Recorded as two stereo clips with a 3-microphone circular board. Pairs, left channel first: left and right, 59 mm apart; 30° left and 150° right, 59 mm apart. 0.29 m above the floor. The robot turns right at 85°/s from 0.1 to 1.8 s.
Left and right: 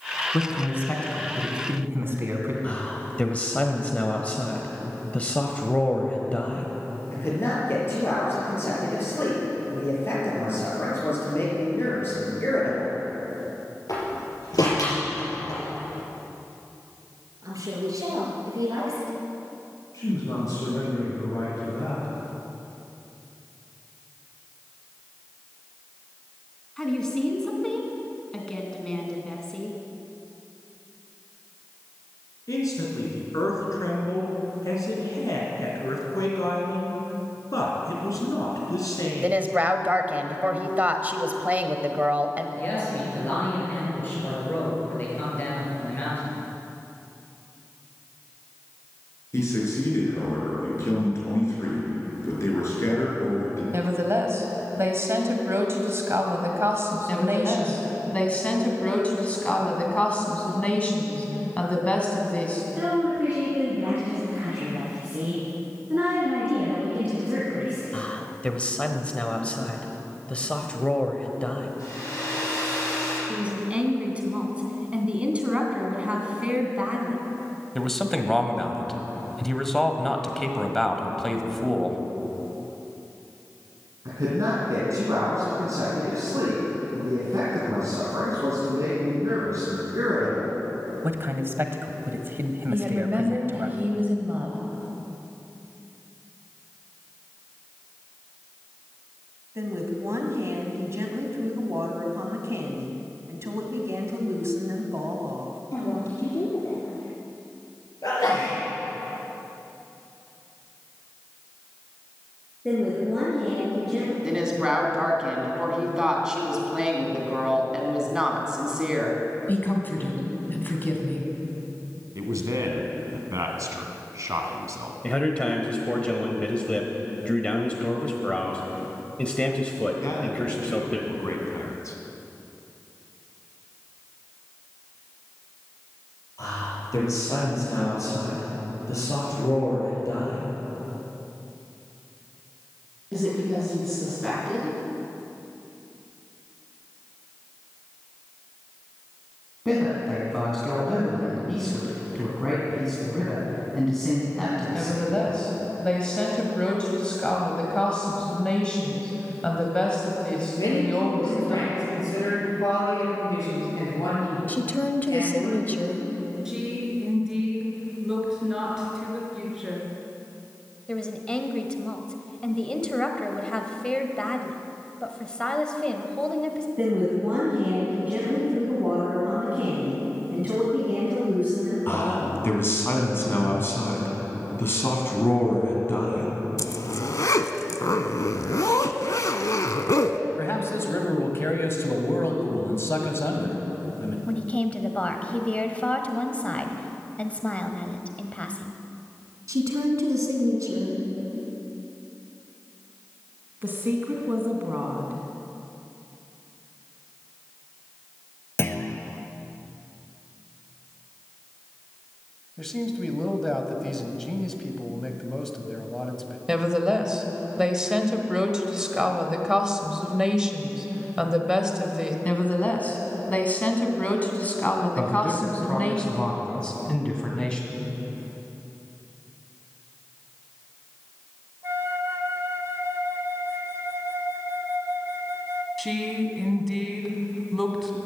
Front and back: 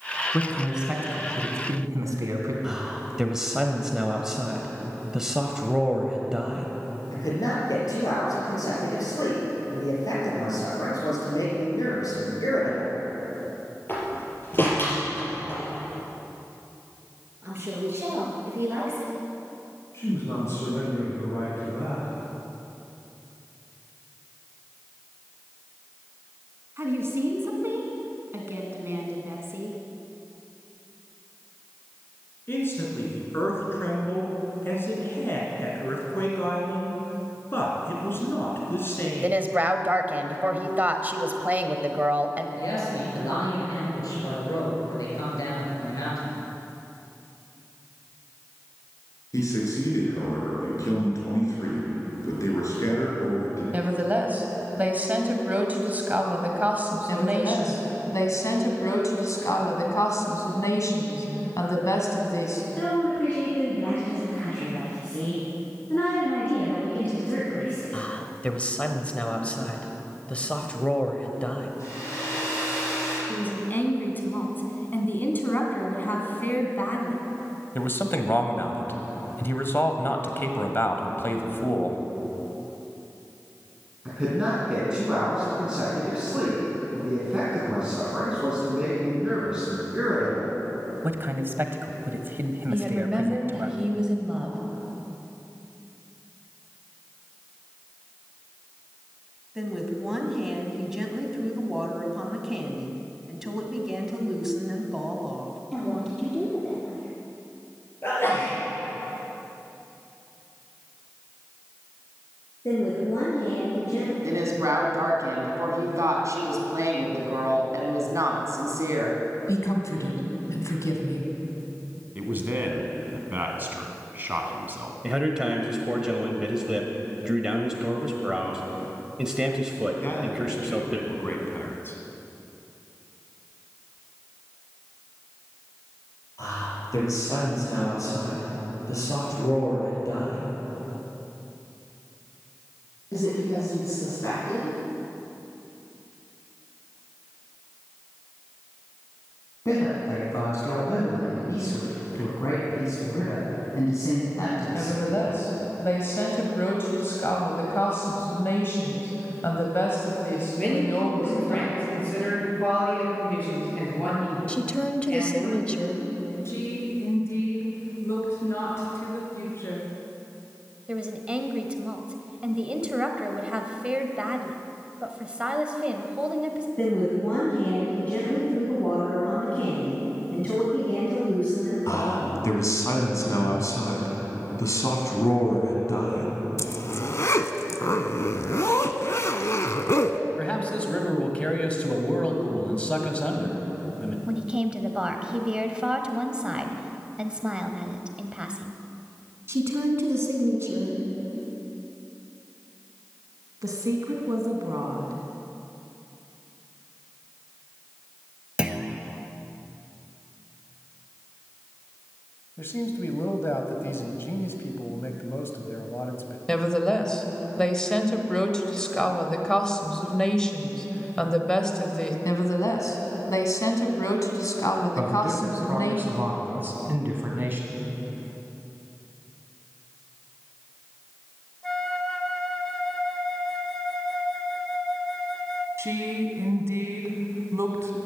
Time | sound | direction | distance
0.3 | a man speaking | 100° left | 2.5 m
2.6 | a man speaking | 135° left | 1.0 m
7.1 | a man speaking | 40° left | 5.5 m
13.9 | a door slam | 85° left | 5.5 m
17.4 | a woman speaking | 95° right | 5 m
19.9 | a man speaking | 70° left | 6 m
26.8 | a woman speaking | 170° left | 2.5 m
32.5 | a man speaking | 80° left | 3.5 m
39.2 | a woman speaking | 125° right | 1.1 m
42.6 | a man speaking | 35° left | 5.5 m
49.3 | a man speaking | 55° left | 5 m
53.7 | a woman speaking | 100° right | 2 m
57.1 | a woman speaking | 25° left | 2.5 m
62.8 | a woman speaking | 30° right | 3 m
67.9 | a man speaking | 60° left | 1.2 m
71.8 | a hair dryer | 65° left | 6.5 m
73.3 | a woman speaking | 20° right | 2.5 m
77.8 | a man speaking | 10° left | 1.4 m
84.0 | a man speaking | 75° right | 3.5 m
91.0 | a man speaking | 115° right | 1.2 m
92.7 | a woman speaking | 85° right | 1.3 m
99.5 | a woman speaking | 70° right | 2 m
105.7 | a woman speaking | 115° left | 7 m
108.0 | a sneeze | 80° left | 5 m
112.7 | a woman speaking | straight ahead | 4.5 m
114.2 | a woman speaking | 165° right | 2.5 m
119.5 | a woman speaking | 40° left | 2.5 m
122.2 | a man speaking | 95° right | 1.9 m
125.0 | a man speaking | 140° left | 1.2 m
130.0 | a man speaking | 75° left | 2 m
136.4 | a man speaking | 60° left | 5.5 m
143.1 | a woman speaking | straight ahead | 4.5 m
149.7 | a man speaking | 5° left | 2.5 m
154.7 | a woman speaking | 25° left | 1.9 m
160.6 | a man speaking | 95° left | 6 m
164.5 | a woman speaking | 80° left | 1.1 m
166.4 | a woman speaking | 10° right | 4.5 m
170.9 | a woman speaking | 155° left | 1.2 m
176.8 | a woman speaking | 30° right | 2.5 m
181.9 | a man speaking | 45° left | 2.5 m
186.6 | a zipper | 70° left | 0.7 m
190.4 | a man speaking | 90° left | 1.9 m
194.3 | a woman speaking | 145° left | 1.2 m
199.5 | a woman speaking | 110° right | 2.5 m
203.6 | a woman speaking | 145° right | 2.5 m
208.6 | a clunk | 140° left | 1.1 m
212.6 | a man speaking | 10° left | 1.4 m
216.5 | a woman speaking | 30° right | 1.4 m
222.2 | a woman speaking | 30° left | 1.9 m
224.9 | a man speaking | 160° left | 1.8 m
231.6 | a flute | 50° right | 0.9 m
235.8 | a woman speaking | straight behind | 2 m